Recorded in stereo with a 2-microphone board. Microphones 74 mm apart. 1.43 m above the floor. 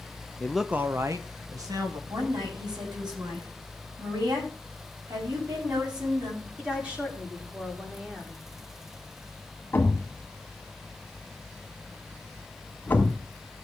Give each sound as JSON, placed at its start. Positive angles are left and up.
{"t": 0.4, "sound": "a man speaking", "side_deg": 20, "distance_m": 0.5}
{"t": 2.1, "sound": "a woman speaking", "side_deg": -90, "distance_m": 8.0}
{"t": 6.6, "sound": "a woman speaking", "side_deg": -15, "distance_m": 4.5}
{"t": 9.7, "sound": "a thud", "side_deg": 30, "distance_m": 1.7}